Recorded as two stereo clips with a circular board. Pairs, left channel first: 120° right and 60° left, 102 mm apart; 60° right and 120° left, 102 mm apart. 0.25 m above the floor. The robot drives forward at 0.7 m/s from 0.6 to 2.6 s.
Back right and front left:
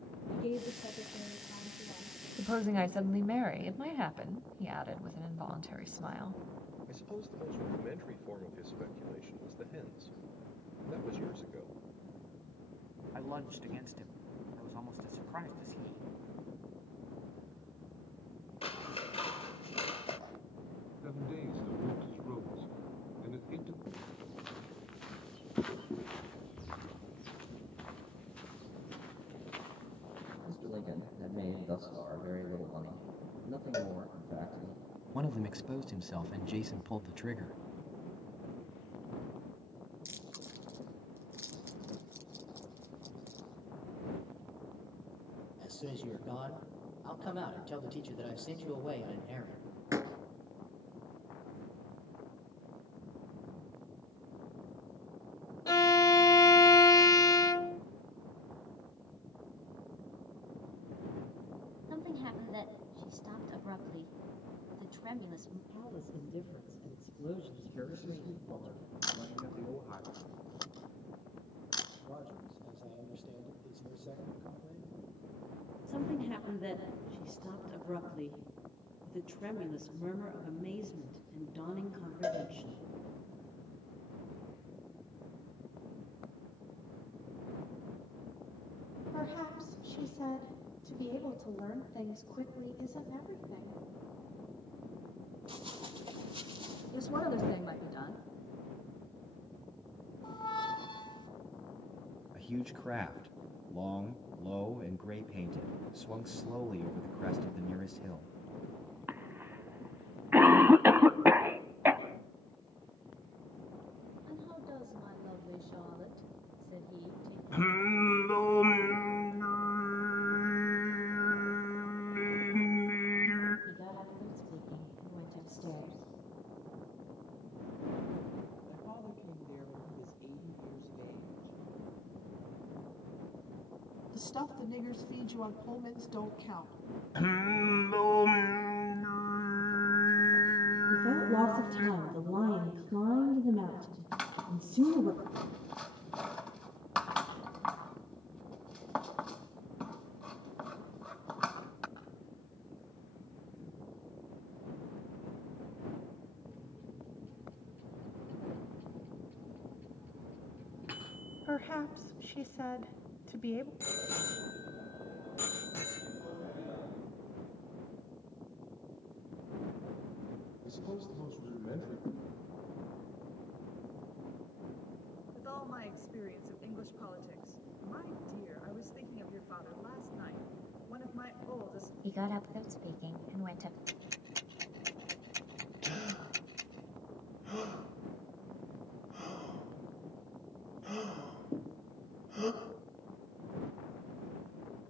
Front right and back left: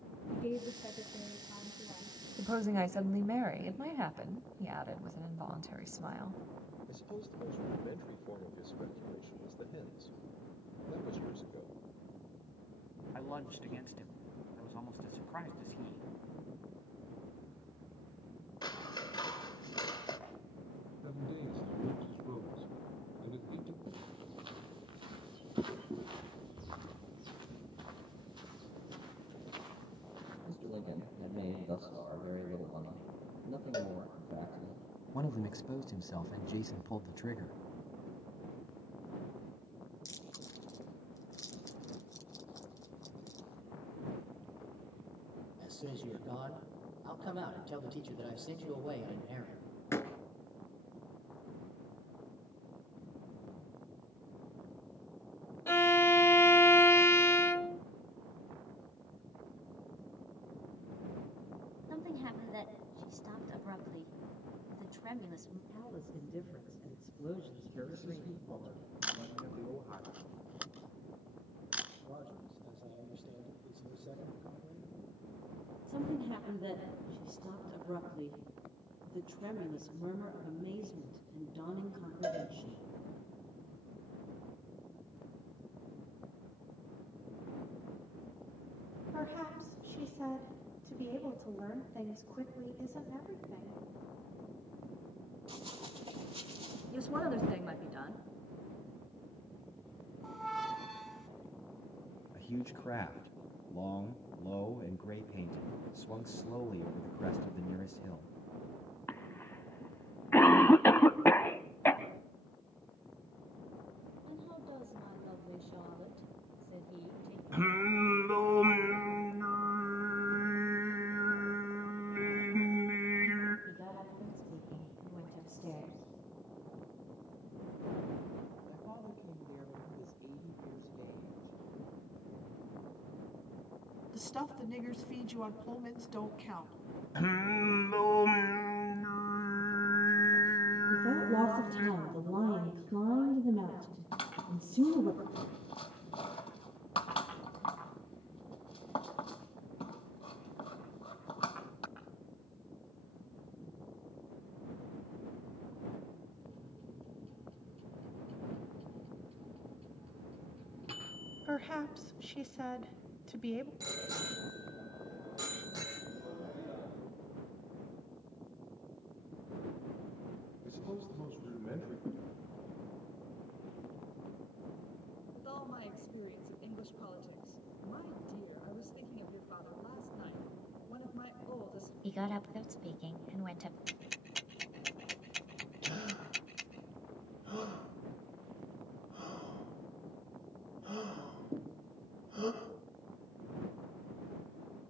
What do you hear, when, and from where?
0.3 s a woman speaking: 130° right, 4 m; by 2.2 s 140° right, 4.5 m
2.4 s a woman speaking: 100° left, 1.0 m; by 6.4 s 120° left, 1.0 m
6.9 s a man speaking: 20° right, 3.5 m
13.1 s a man speaking: 5° left, 1.7 m
18.6 s scissors: 105° right, 3 m
21.0 s a man speaking: 135° left, 3 m
23.9 s footsteps: 155° left, 4 m; by 30.4 s 165° left, 7.5 m
30.5 s a man speaking: 110° left, 4 m
33.7 s a cowbell: 80° right, 0.7 m
35.1 s a man speaking: 25° right, 1.3 m
40.0 s chewing: 5° right, 2.0 m
45.6 s a man speaking: 155° left, 6.5 m
49.9 s a door slam: straight ahead, 2 m
55.7 s a violin: 110° right, 0.5 m
61.9 s a woman speaking: 80° left, 2.0 m
65.7 s a man speaking: 140° right, 3 m
67.7 s a man speaking: 175° left, 3 m
69.0 s a camera shutter: 165° right, 1.4 m
72.0 s a man speaking: 145° left, 7.5 m
75.9 s a woman speaking: 155° left, 5.5 m
82.2 s a cowbell: 135° left, 8.5 m
89.1 s a woman speaking: 170° right, 7.5 m
95.5 s running footsteps: 95° left, 8.5 m; by 96.8 s 100° left, 9 m
96.9 s a woman speaking: 160° right, 2.5 m
100.2 s a squeak: 150° right, 1.6 m
102.3 s a man speaking: 25° right, 1.7 m
109.1 s a cough: straight ahead, 1.4 m
114.3 s a woman speaking: 110° left, 4 m
117.5 s singing: straight behind, 2 m
123.7 s a woman speaking: 170° right, 7 m
128.7 s a woman speaking: straight behind, 5.5 m
134.1 s a woman speaking: 150° right, 2.5 m
137.2 s singing: 95° right, 0.9 m
140.9 s a woman speaking: 90° left, 6.5 m
144.1 s scissors: 40° right, 3.5 m
156.4 s a microwave: 130° left, 5.5 m
161.4 s a woman speaking: 160° right, 1.0 m
163.8 s a bicycle bell: 175° left, 7 m
170.6 s a man speaking: 170° right, 10 m
172.1 s a thud: 170° right, 7.5 m
175.3 s a woman speaking: 60° right, 3 m
182.0 s a woman speaking: 45° left, 1.0 m
183.9 s ticking: 35° left, 1.4 m
185.8 s a gasp: 150° left, 6.5 m
191.5 s a thud: 175° left, 2.5 m